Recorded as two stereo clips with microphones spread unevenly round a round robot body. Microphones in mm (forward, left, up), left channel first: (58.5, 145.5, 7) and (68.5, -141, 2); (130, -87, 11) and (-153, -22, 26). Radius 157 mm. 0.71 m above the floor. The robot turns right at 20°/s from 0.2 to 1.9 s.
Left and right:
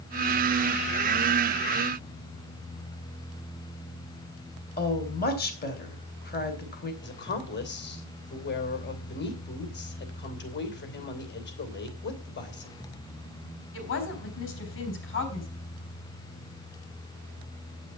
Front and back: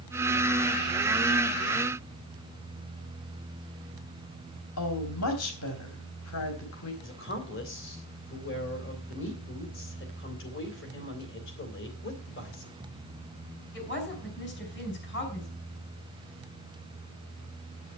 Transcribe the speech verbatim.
Oh, much better, cried the queen. His accomplice, the wearer of the neat boots, had come to wait for him on the edge of the lake with the bicycle. It wasn't with Mister Finn's cognizance.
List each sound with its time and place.
4.8 s a woman speaking: 35° left, 3.5 m
7.0 s a woman speaking: 40° left, 3.5 m
13.7 s a woman speaking: 45° left, 4.5 m